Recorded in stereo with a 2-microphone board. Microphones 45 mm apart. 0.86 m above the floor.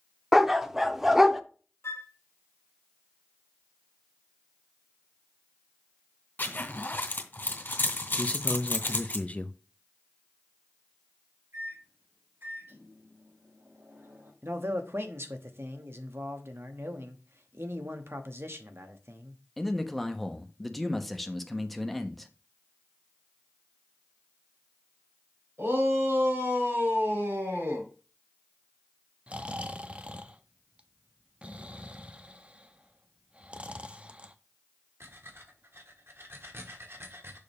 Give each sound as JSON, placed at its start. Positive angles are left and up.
{"t": 0.3, "sound": "a dog barking", "side_deg": -10, "distance_m": 0.5}
{"t": 1.8, "sound": "a flute", "side_deg": 80, "distance_m": 0.7}
{"t": 6.4, "sound": "a zipper", "side_deg": 50, "distance_m": 2.5}
{"t": 8.2, "sound": "a man speaking", "side_deg": 35, "distance_m": 0.6}
{"t": 11.5, "sound": "a microwave", "side_deg": -70, "distance_m": 4.5}
{"t": 14.4, "sound": "a man speaking", "side_deg": -70, "distance_m": 1.0}
{"t": 19.6, "sound": "a man speaking", "side_deg": 0, "distance_m": 0.9}
{"t": 25.6, "sound": "a shout", "side_deg": -65, "distance_m": 4.0}
{"t": 29.3, "sound": "snoring", "side_deg": -30, "distance_m": 0.5}
{"t": 35.0, "sound": "breathing", "side_deg": -70, "distance_m": 1.3}